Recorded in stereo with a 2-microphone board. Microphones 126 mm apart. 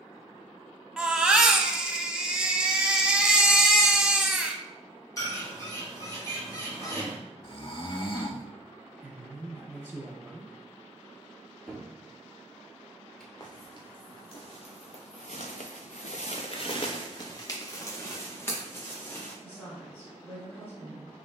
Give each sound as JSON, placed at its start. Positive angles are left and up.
{"t": 1.0, "sound": "a baby crying", "side_deg": -5, "distance_m": 0.5}
{"t": 5.2, "sound": "a bird", "side_deg": 25, "distance_m": 1.8}
{"t": 7.4, "sound": "snoring", "side_deg": 40, "distance_m": 0.6}
{"t": 9.0, "sound": "a man speaking", "side_deg": -15, "distance_m": 1.4}
{"t": 11.7, "sound": "a cupboard door", "side_deg": 5, "distance_m": 1.0}
{"t": 13.4, "sound": "footsteps", "side_deg": 35, "distance_m": 1.6}
{"t": 19.4, "sound": "a woman speaking", "side_deg": 20, "distance_m": 1.4}